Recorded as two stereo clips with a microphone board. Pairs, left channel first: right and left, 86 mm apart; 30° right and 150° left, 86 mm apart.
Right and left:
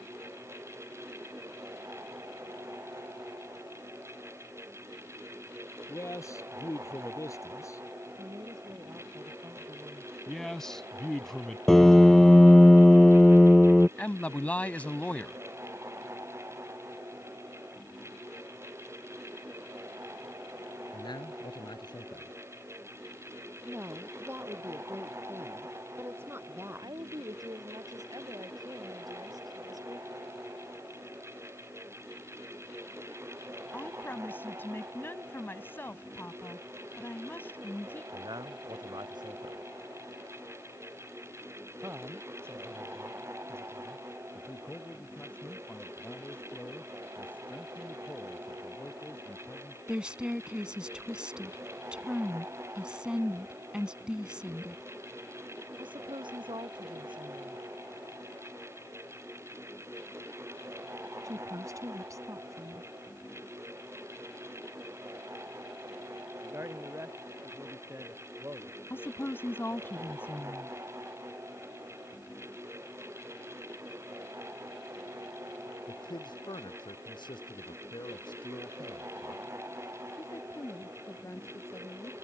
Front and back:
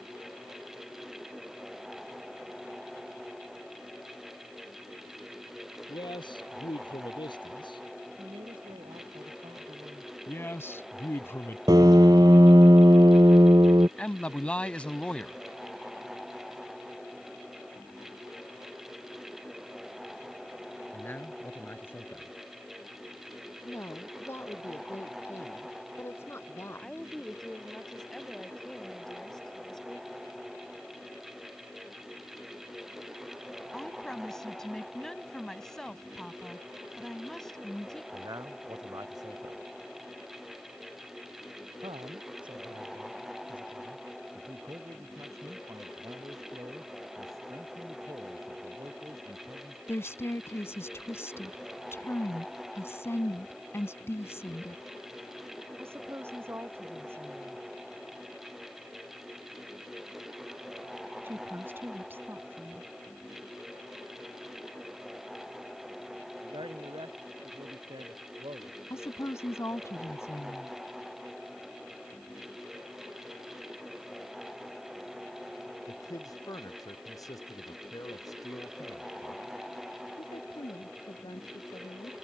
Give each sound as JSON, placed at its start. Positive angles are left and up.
{"t": 5.9, "sound": "a man speaking", "azimuth_deg": -40}
{"t": 8.2, "sound": "a woman speaking", "azimuth_deg": 140}
{"t": 10.3, "sound": "a man speaking", "azimuth_deg": -10}
{"t": 11.7, "sound": "a piano", "azimuth_deg": -175}
{"t": 14.0, "sound": "a man speaking", "azimuth_deg": -70}
{"t": 20.9, "sound": "a man speaking", "azimuth_deg": -90}
{"t": 23.6, "sound": "a woman speaking", "azimuth_deg": 30}
{"t": 26.8, "sound": "a woman speaking", "azimuth_deg": 55}
{"t": 33.7, "sound": "a woman speaking", "azimuth_deg": -105}
{"t": 38.1, "sound": "a man speaking", "azimuth_deg": 115}
{"t": 41.8, "sound": "a man speaking", "azimuth_deg": 150}
{"t": 44.4, "sound": "a man speaking", "azimuth_deg": -160}
{"t": 49.9, "sound": "a woman speaking", "azimuth_deg": 15}
{"t": 55.8, "sound": "a woman speaking", "azimuth_deg": 90}
{"t": 61.2, "sound": "a woman speaking", "azimuth_deg": 100}
{"t": 66.4, "sound": "a man speaking", "azimuth_deg": 145}
{"t": 68.9, "sound": "a woman speaking", "azimuth_deg": -50}
{"t": 75.9, "sound": "a man speaking", "azimuth_deg": -70}
{"t": 80.2, "sound": "a woman speaking", "azimuth_deg": -45}